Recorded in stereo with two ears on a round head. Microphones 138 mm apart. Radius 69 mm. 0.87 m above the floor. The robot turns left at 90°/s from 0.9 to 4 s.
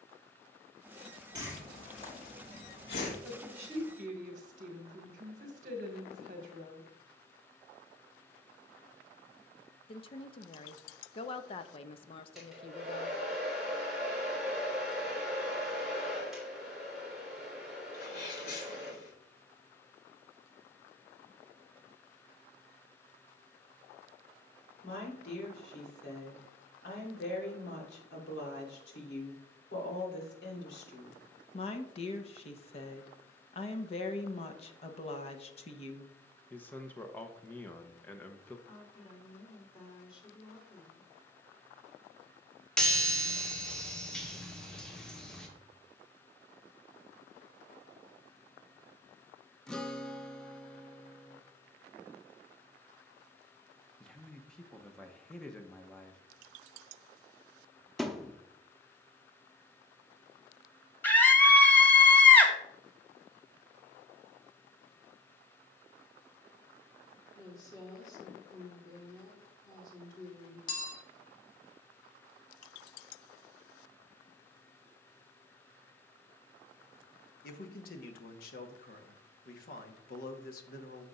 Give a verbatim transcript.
But the chief beauty of Steventon consisted in its hedgerow. Then turning to Mary, go out that way, Miss Marston, if you will. My dear, she said, I am very much obliged to you for all this industry. My dear, she said, I am very much obliged to you. His sons were Alcmaeon and Amphipolis. That I should love them. How many people have I hated in my life? Le soir se couvrait à son tour. If we continue to unshell the current, we find below this mineral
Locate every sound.
1.4 s a whoosh: 30° right (ahead or behind), 3.5 m; by 3.1 s 45° left (ahead or behind), 3.5 m
3.2 s a woman speaking: 15° left, 1.9 m; by 6.9 s 50° right, 1.9 m
9.9 s a woman speaking: 35° left (ahead or behind), 0.6 m
12.3 s a hair dryer: centre (ahead or behind), 3.5 m
17.9 s a sneeze: 70° left (ahead or behind), 3.5 m
24.8 s a woman speaking: 75° left (ahead or behind), 3.5 m
31.5 s a woman speaking: 40° left (ahead or behind), 0.9 m
36.5 s a man speaking: 10° left (ahead or behind), 0.8 m
38.7 s a woman speaking: 35° left (ahead or behind), 2.5 m
42.8 s a chime: 5° left (ahead or behind), 1.3 m
49.7 s a guitar: 5° left (ahead or behind), 0.6 m
54.0 s a man speaking: 5° left (ahead or behind), 0.7 m
58.0 s a thud: centre (ahead or behind), 0.7 m
61.0 s a scream: 10° left (ahead or behind), 1.7 m
67.3 s a woman speaking: 25° left (ahead or behind), 2.5 m
70.7 s a bell: 30° left (ahead or behind), 1.7 m
77.4 s a man speaking: 60° left (ahead or behind), 1.2 m